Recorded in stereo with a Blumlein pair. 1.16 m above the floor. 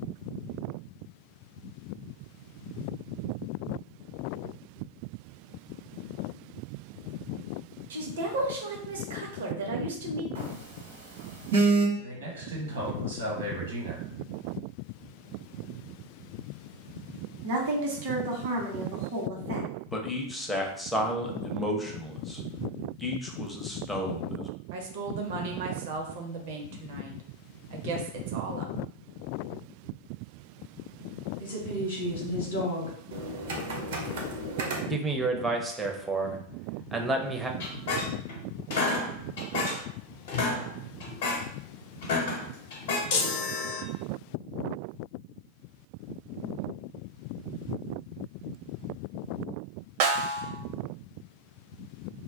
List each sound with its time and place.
7.9 s a woman speaking: 65° right, 0.7 m
10.3 s a phone buzzing: 65° right, 1.0 m
12.0 s a man speaking: 70° right, 1.1 m
17.4 s a woman speaking: 55° right, 0.9 m
19.9 s a man speaking: 5° left, 0.5 m
24.7 s a woman speaking: 50° right, 0.6 m
31.4 s a woman speaking: 65° left, 0.8 m
33.1 s typing on a keyboard: 60° right, 0.6 m
34.9 s a man speaking: 10° right, 0.5 m
37.6 s a squeak: 55° left, 0.8 m
43.1 s a chime: 55° left, 0.7 m
50.0 s a snare drum: 50° right, 0.6 m